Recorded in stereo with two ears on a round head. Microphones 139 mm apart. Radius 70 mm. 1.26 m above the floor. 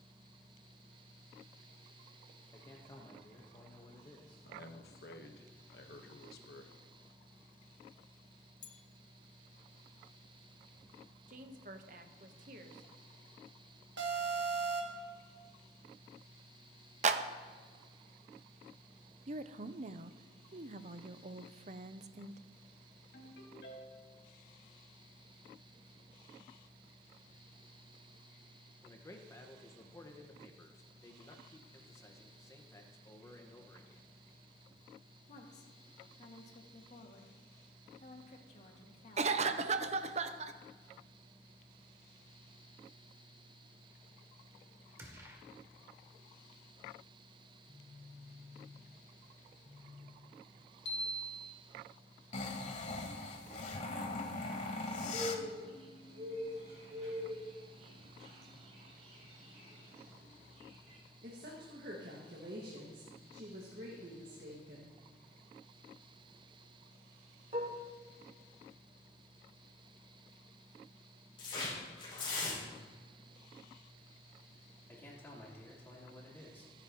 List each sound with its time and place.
2.5 s a man speaking: 25° left (ahead or behind), 1.2 m
4.4 s a man speaking: 70° left (ahead or behind), 1.3 m
8.6 s a bell: 50° left (ahead or behind), 0.9 m
11.3 s a woman speaking: 50° right (ahead or behind), 1.1 m
14.0 s an alarm: 80° right, 1.8 m
17.0 s a clap: 45° right (ahead or behind), 0.6 m
19.3 s a woman speaking: 45° right (ahead or behind), 0.6 m
23.1 s a ringtone: 70° left (ahead or behind), 3 m
28.8 s a man speaking: 20° left (ahead or behind), 1.3 m
35.3 s a woman speaking: 50° left (ahead or behind), 2.0 m
39.2 s a cough: 45° right (ahead or behind), 0.7 m
45.0 s a gunshot: 20° right (ahead or behind), 1.8 m
47.5 s a phone buzzing: 30° right (ahead or behind), 4.5 m
50.9 s a chime: 80° left, 1.3 m
52.3 s snoring: 45° left (ahead or behind), 1.4 m
55.1 s a bird: 50° right (ahead or behind), 4.5 m
61.2 s a woman speaking: 65° right (ahead or behind), 1.9 m
67.5 s dishes clattering: 45° right (ahead or behind), 2 m
71.4 s tearing paper: 35° left (ahead or behind), 5 m
74.9 s a man speaking: 15° left (ahead or behind), 3.5 m